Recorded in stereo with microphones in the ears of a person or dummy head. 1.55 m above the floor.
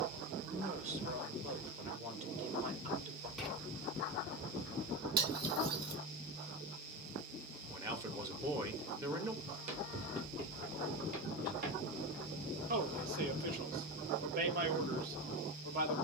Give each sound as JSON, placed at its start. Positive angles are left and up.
{"t": 0.4, "sound": "a woman speaking", "side_deg": -45, "distance_m": 5.0}
{"t": 3.4, "sound": "a door slam", "side_deg": 5, "distance_m": 1.1}
{"t": 5.2, "sound": "cutlery clinking", "side_deg": -30, "distance_m": 4.5}
{"t": 7.7, "sound": "a man speaking", "side_deg": -20, "distance_m": 2.0}
{"t": 9.4, "sound": "running footsteps", "side_deg": -35, "distance_m": 4.0}
{"t": 12.7, "sound": "a man speaking", "side_deg": -55, "distance_m": 2.5}